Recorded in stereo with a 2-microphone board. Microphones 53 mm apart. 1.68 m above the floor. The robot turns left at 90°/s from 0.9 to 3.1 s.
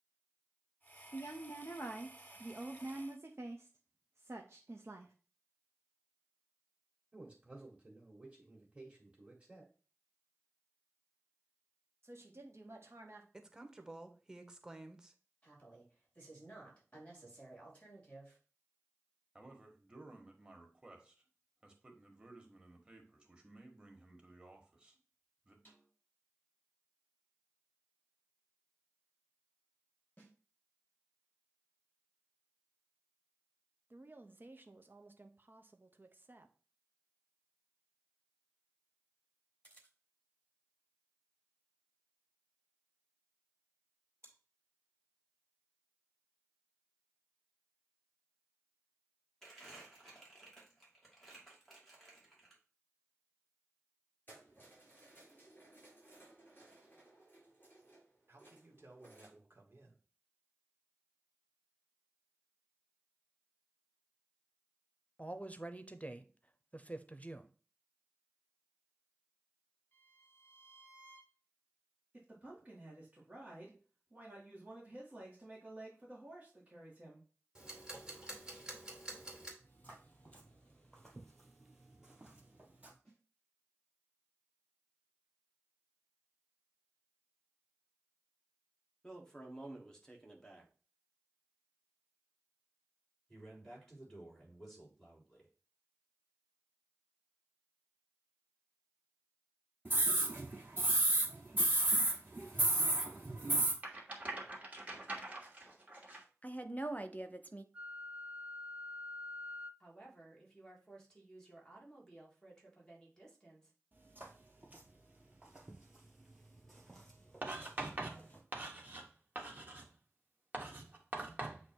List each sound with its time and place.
1.1 s a woman speaking: 120° left, 0.7 m; by 5.1 s 60° right, 0.7 m
7.1 s a man speaking: 30° right (ahead or behind), 1.4 m
12.0 s a woman speaking: 55° right (ahead or behind), 1.5 m
13.3 s a woman speaking: 15° right (ahead or behind), 0.8 m
15.4 s a woman speaking: 25° left (ahead or behind), 3.5 m
19.4 s a man speaking: 20° right (ahead or behind), 1.3 m
25.6 s a snare drum: 40° left (ahead or behind), 3.5 m
30.2 s a snare drum: 35° left (ahead or behind), 1.8 m
33.9 s a woman speaking: 40° right (ahead or behind), 0.7 m
39.6 s a camera shutter: 25° left (ahead or behind), 1.4 m
44.2 s chewing: 60° right (ahead or behind), 2.5 m
49.4 s crumpling: 10° left (ahead or behind), 2.5 m
54.3 s keys jangling: 40° left (ahead or behind), 3.5 m
58.3 s a man speaking: 50° right (ahead or behind), 1.7 m
65.2 s a man speaking: 25° left (ahead or behind), 0.6 m
69.9 s a violin: 40° left (ahead or behind), 2.5 m
72.1 s a man speaking: 15° right (ahead or behind), 1.8 m
77.5 s ticking: 10° right (ahead or behind), 2.5 m
79.6 s footsteps: 35° left (ahead or behind), 2 m; by 83.0 s 30° right (ahead or behind), 1.9 m
83.0 s a snare drum: 20° left (ahead or behind), 4 m
89.0 s a man speaking: 15° left (ahead or behind), 1.5 m
93.3 s a man speaking: 15° left (ahead or behind), 4 m
99.8 s a scream: 45° right (ahead or behind), 1.3 m
103.8 s a rattle: 35° right (ahead or behind), 1.5 m
106.4 s a woman speaking: 35° left (ahead or behind), 0.6 m
107.7 s a flute: 25° right (ahead or behind), 0.6 m
109.8 s a woman speaking: 15° left (ahead or behind), 1.9 m
113.9 s footsteps: 35° right (ahead or behind), 2 m; by 118.4 s 25° left (ahead or behind), 2 m
117.4 s writing: 40° right (ahead or behind), 1.1 m